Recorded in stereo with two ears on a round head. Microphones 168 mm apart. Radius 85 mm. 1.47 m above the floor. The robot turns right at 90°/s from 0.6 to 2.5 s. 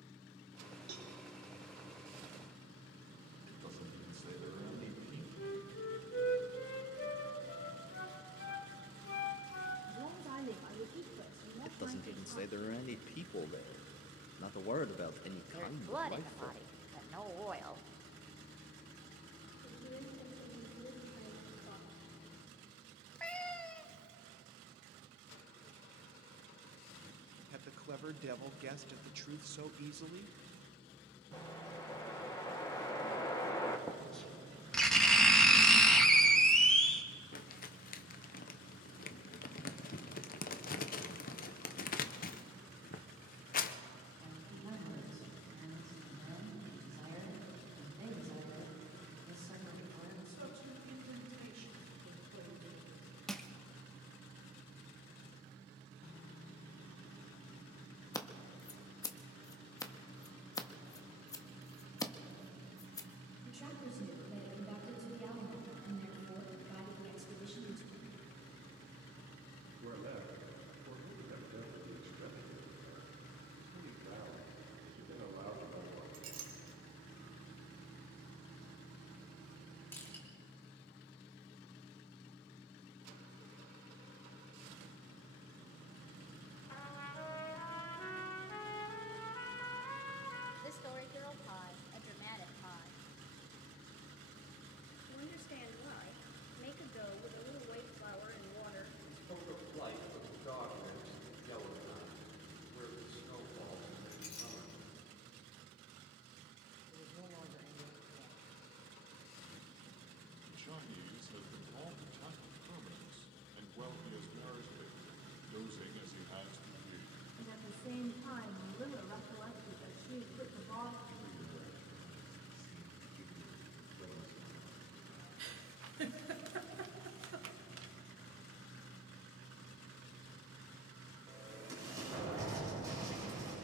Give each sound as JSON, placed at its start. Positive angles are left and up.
{"t": 0.9, "sound": "a cowbell", "side_deg": -50, "distance_m": 2.5}
{"t": 3.5, "sound": "a man speaking", "side_deg": -35, "distance_m": 3.5}
{"t": 5.4, "sound": "a flute", "side_deg": 65, "distance_m": 1.8}
{"t": 9.9, "sound": "a woman speaking", "side_deg": -35, "distance_m": 1.0}
{"t": 11.7, "sound": "a man speaking", "side_deg": 40, "distance_m": 0.5}
{"t": 15.5, "sound": "a woman speaking", "side_deg": -5, "distance_m": 0.5}
{"t": 19.6, "sound": "a woman speaking", "side_deg": 65, "distance_m": 4.0}
{"t": 23.1, "sound": "a cat meowing", "side_deg": 5, "distance_m": 0.9}
{"t": 27.5, "sound": "a man speaking", "side_deg": -55, "distance_m": 0.7}
{"t": 31.3, "sound": "a whoosh", "side_deg": 20, "distance_m": 1.8}
{"t": 33.9, "sound": "writing", "side_deg": 5, "distance_m": 1.9}
{"t": 37.3, "sound": "crumpling", "side_deg": 50, "distance_m": 0.9}
{"t": 44.2, "sound": "a woman speaking", "side_deg": -20, "distance_m": 10.0}
{"t": 50.2, "sound": "a man speaking", "side_deg": -80, "distance_m": 7.5}
{"t": 53.3, "sound": "crushing", "side_deg": 5, "distance_m": 1.1}
{"t": 58.1, "sound": "scissors", "side_deg": 20, "distance_m": 1.0}
{"t": 63.4, "sound": "a woman speaking", "side_deg": 0, "distance_m": 7.5}
{"t": 69.8, "sound": "a man speaking", "side_deg": -55, "distance_m": 2.5}
{"t": 76.1, "sound": "a clink", "side_deg": -50, "distance_m": 4.5}
{"t": 79.9, "sound": "crushing", "side_deg": 10, "distance_m": 3.5}
{"t": 86.7, "sound": "a trumpet", "side_deg": 25, "distance_m": 3.5}
{"t": 90.6, "sound": "a woman speaking", "side_deg": 15, "distance_m": 0.9}
{"t": 95.1, "sound": "a woman speaking", "side_deg": 45, "distance_m": 1.1}
{"t": 99.0, "sound": "a man speaking", "side_deg": 25, "distance_m": 5.5}
{"t": 104.1, "sound": "a clink", "side_deg": 55, "distance_m": 6.5}
{"t": 106.9, "sound": "a man speaking", "side_deg": -20, "distance_m": 1.8}
{"t": 110.5, "sound": "a man speaking", "side_deg": -30, "distance_m": 1.7}
{"t": 117.4, "sound": "a woman speaking", "side_deg": 15, "distance_m": 2.5}
{"t": 121.0, "sound": "a man speaking", "side_deg": 50, "distance_m": 9.5}
{"t": 125.4, "sound": "a giggle", "side_deg": -75, "distance_m": 1.3}
{"t": 131.3, "sound": "an explosion", "side_deg": -20, "distance_m": 9.0}